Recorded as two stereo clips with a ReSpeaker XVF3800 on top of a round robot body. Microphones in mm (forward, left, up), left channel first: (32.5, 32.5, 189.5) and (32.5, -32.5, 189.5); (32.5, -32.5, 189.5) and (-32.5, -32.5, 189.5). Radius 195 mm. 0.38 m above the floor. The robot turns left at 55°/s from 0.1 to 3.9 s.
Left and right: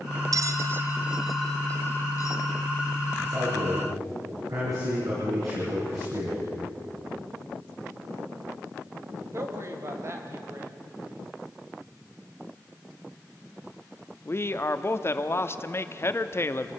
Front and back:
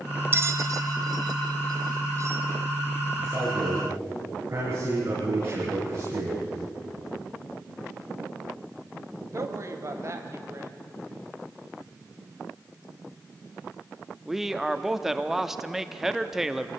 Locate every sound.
0.3 s a bell: 120° right, 0.9 m; by 2.4 s 120° left, 0.9 m
3.2 s a man speaking: 95° right, 7 m; by 6.4 s 130° right, 7 m
9.3 s a woman speaking: 135° right, 2.5 m
14.2 s a man speaking: 100° left, 1.3 m